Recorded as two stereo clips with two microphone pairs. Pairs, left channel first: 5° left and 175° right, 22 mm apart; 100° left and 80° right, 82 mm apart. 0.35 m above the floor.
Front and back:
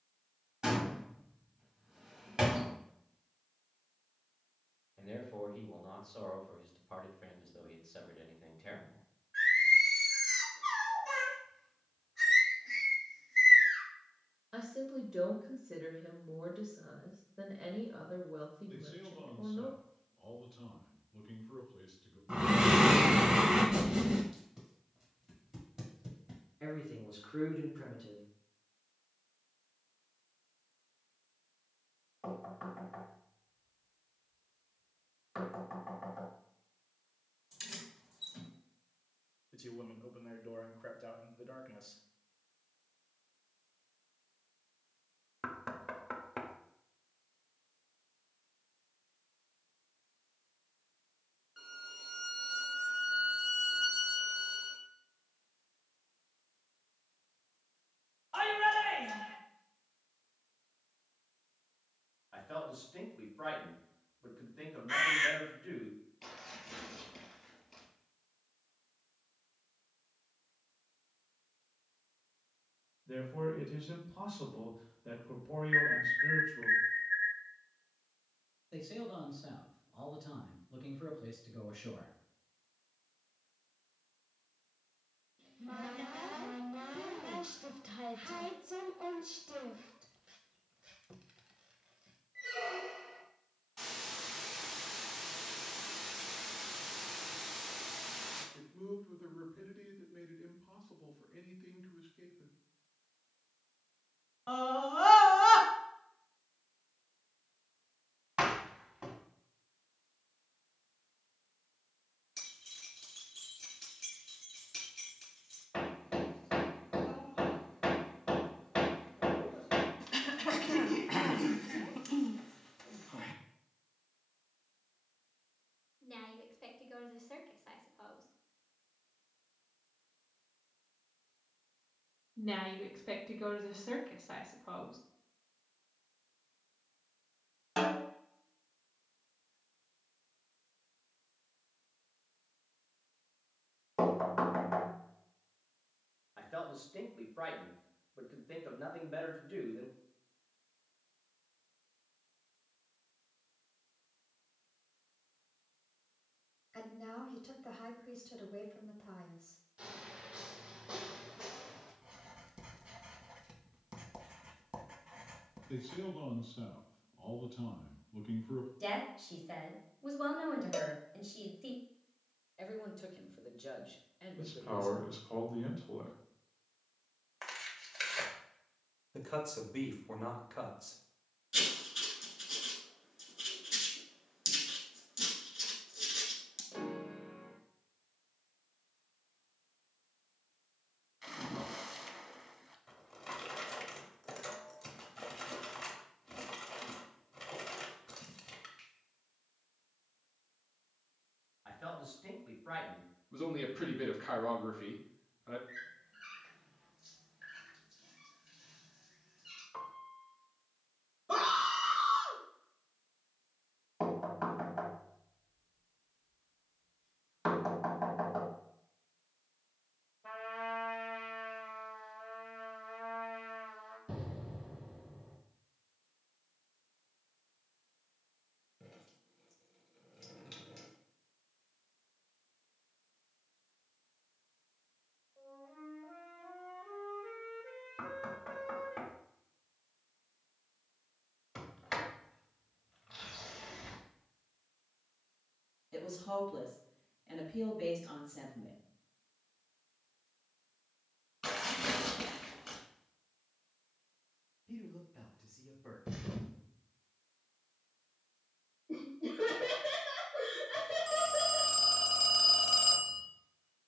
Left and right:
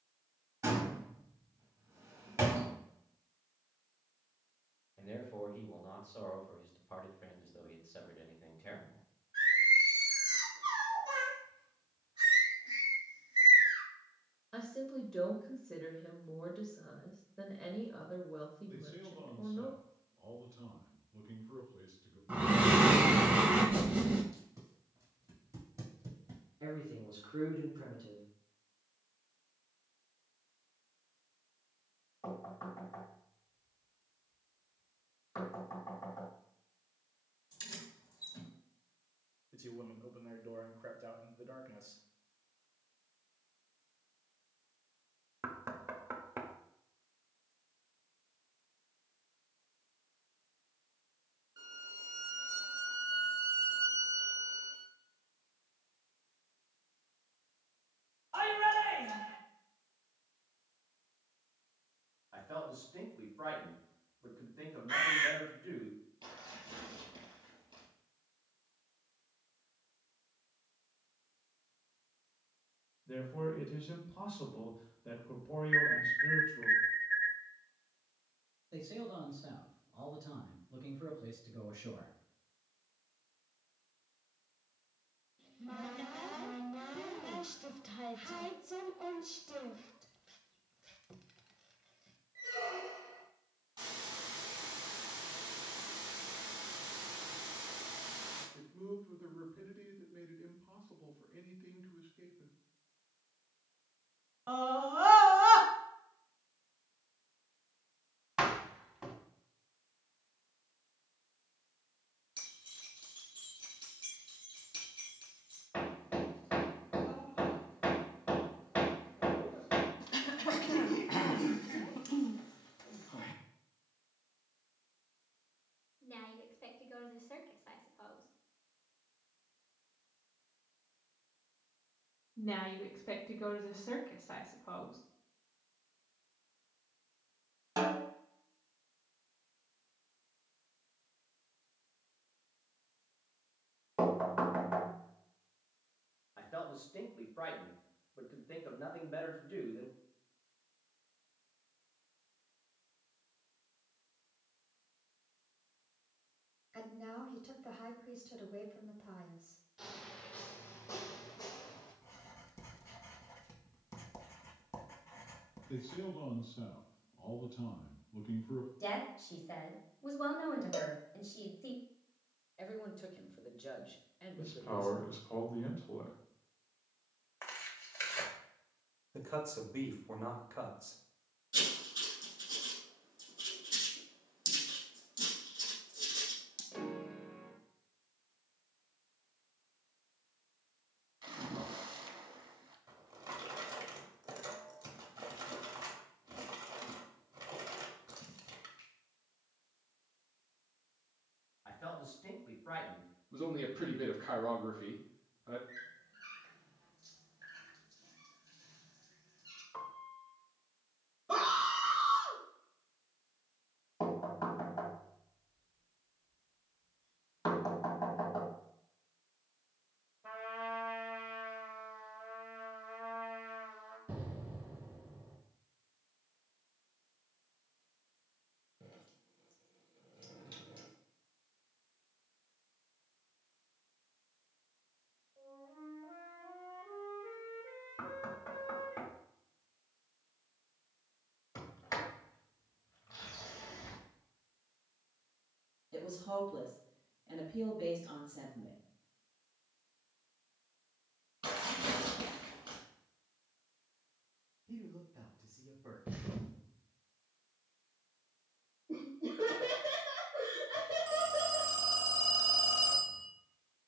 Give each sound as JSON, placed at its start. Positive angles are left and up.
{"t": 0.6, "sound": "a door slam", "azimuth_deg": -125, "distance_m": 1.8}
{"t": 5.0, "sound": "a man speaking", "azimuth_deg": 75, "distance_m": 1.3}
{"t": 9.3, "sound": "singing", "azimuth_deg": -70, "distance_m": 2.5}
{"t": 14.5, "sound": "a woman speaking", "azimuth_deg": 175, "distance_m": 1.0}
{"t": 18.7, "sound": "a man speaking", "azimuth_deg": -85, "distance_m": 1.6}
{"t": 22.3, "sound": "breathing", "azimuth_deg": -145, "distance_m": 0.9}
{"t": 24.3, "sound": "tape being pulled", "azimuth_deg": -110, "distance_m": 2.0}
{"t": 26.6, "sound": "a man speaking", "azimuth_deg": -95, "distance_m": 2.5}
{"t": 32.2, "sound": "knocking", "azimuth_deg": 115, "distance_m": 1.7}
{"t": 37.5, "sound": "keys jangling", "azimuth_deg": 110, "distance_m": 1.4}
{"t": 39.5, "sound": "a man speaking", "azimuth_deg": -50, "distance_m": 1.0}
{"t": 45.4, "sound": "knocking", "azimuth_deg": -60, "distance_m": 0.5}
{"t": 51.6, "sound": "a violin", "azimuth_deg": -105, "distance_m": 1.8}
{"t": 58.3, "sound": "a shout", "azimuth_deg": -120, "distance_m": 2.5}
{"t": 62.3, "sound": "a man speaking", "azimuth_deg": -110, "distance_m": 2.5}
{"t": 64.9, "sound": "a bird", "azimuth_deg": -90, "distance_m": 2.5}
{"t": 66.2, "sound": "tearing paper", "azimuth_deg": -75, "distance_m": 2.5}
{"t": 73.1, "sound": "a man speaking", "azimuth_deg": 150, "distance_m": 1.5}
{"t": 75.7, "sound": "an alarm", "azimuth_deg": -160, "distance_m": 0.6}
{"t": 78.7, "sound": "a man speaking", "azimuth_deg": -85, "distance_m": 2.0}
{"t": 85.4, "sound": "a cupboard door", "azimuth_deg": -160, "distance_m": 0.7}
{"t": 92.3, "sound": "a squeak", "azimuth_deg": -120, "distance_m": 1.9}
{"t": 93.8, "sound": "a hiss", "azimuth_deg": -85, "distance_m": 3.0}
{"t": 98.5, "sound": "a man speaking", "azimuth_deg": -75, "distance_m": 1.0}
{"t": 104.5, "sound": "a scream", "azimuth_deg": -25, "distance_m": 1.2}
{"t": 108.4, "sound": "a door slam", "azimuth_deg": -160, "distance_m": 1.6}
{"t": 112.4, "sound": "keys jangling", "azimuth_deg": -75, "distance_m": 2.5}
{"t": 115.7, "sound": "hammering", "azimuth_deg": 45, "distance_m": 1.0}
{"t": 120.0, "sound": "throat clearing", "azimuth_deg": 80, "distance_m": 0.7}
{"t": 126.0, "sound": "a woman speaking", "azimuth_deg": 65, "distance_m": 1.1}
{"t": 132.4, "sound": "a woman speaking", "azimuth_deg": 125, "distance_m": 1.3}
{"t": 137.8, "sound": "a snare drum", "azimuth_deg": -70, "distance_m": 2.0}
{"t": 144.0, "sound": "knocking", "azimuth_deg": -35, "distance_m": 1.2}
{"t": 146.4, "sound": "a man speaking", "azimuth_deg": 100, "distance_m": 1.0}
{"t": 156.7, "sound": "a woman speaking", "azimuth_deg": -20, "distance_m": 1.2}
{"t": 159.8, "sound": "footsteps", "azimuth_deg": -160, "distance_m": 0.8}
{"t": 162.0, "sound": "writing", "azimuth_deg": 155, "distance_m": 0.9}
{"t": 165.7, "sound": "a man speaking", "azimuth_deg": 115, "distance_m": 1.7}
{"t": 168.8, "sound": "a woman speaking", "azimuth_deg": 110, "distance_m": 1.4}
{"t": 170.7, "sound": "a cowbell", "azimuth_deg": 80, "distance_m": 0.5}
{"t": 172.6, "sound": "a man speaking", "azimuth_deg": 50, "distance_m": 1.3}
{"t": 174.4, "sound": "a man speaking", "azimuth_deg": 85, "distance_m": 1.1}
{"t": 177.4, "sound": "tearing paper", "azimuth_deg": 100, "distance_m": 0.9}
{"t": 179.1, "sound": "a man speaking", "azimuth_deg": -105, "distance_m": 1.0}
{"t": 181.5, "sound": "writing", "azimuth_deg": -105, "distance_m": 1.1}
{"t": 186.7, "sound": "a piano", "azimuth_deg": -175, "distance_m": 0.9}
{"t": 191.2, "sound": "a splash", "azimuth_deg": -90, "distance_m": 0.6}
{"t": 192.9, "sound": "a drawer", "azimuth_deg": -65, "distance_m": 0.8}
{"t": 198.8, "sound": "a finger snap", "azimuth_deg": -100, "distance_m": 3.0}
{"t": 201.7, "sound": "a man speaking", "azimuth_deg": 145, "distance_m": 2.0}
{"t": 203.3, "sound": "a man speaking", "azimuth_deg": -85, "distance_m": 2.5}
{"t": 205.7, "sound": "a squeak", "azimuth_deg": -115, "distance_m": 2.5}
{"t": 209.7, "sound": "a piano", "azimuth_deg": 35, "distance_m": 0.7}
{"t": 211.3, "sound": "a scream", "azimuth_deg": -155, "distance_m": 1.3}
{"t": 214.0, "sound": "knocking", "azimuth_deg": 125, "distance_m": 1.2}
{"t": 220.2, "sound": "a trumpet", "azimuth_deg": -30, "distance_m": 1.4}
{"t": 224.1, "sound": "an explosion", "azimuth_deg": -140, "distance_m": 1.7}
{"t": 228.8, "sound": "dripping", "azimuth_deg": -75, "distance_m": 3.0}
{"t": 235.4, "sound": "a flute", "azimuth_deg": -85, "distance_m": 3.0}
{"t": 238.0, "sound": "knocking", "azimuth_deg": 80, "distance_m": 1.4}
{"t": 241.6, "sound": "a sliding door", "azimuth_deg": 85, "distance_m": 1.5}
{"t": 245.9, "sound": "a woman speaking", "azimuth_deg": -85, "distance_m": 2.5}
{"t": 251.4, "sound": "tearing paper", "azimuth_deg": -75, "distance_m": 2.5}
{"t": 254.7, "sound": "a man speaking", "azimuth_deg": -85, "distance_m": 1.4}
{"t": 256.1, "sound": "a thud", "azimuth_deg": -140, "distance_m": 0.6}
{"t": 258.9, "sound": "laughter", "azimuth_deg": -110, "distance_m": 2.0}
{"t": 261.1, "sound": "a phone ringing", "azimuth_deg": -105, "distance_m": 1.0}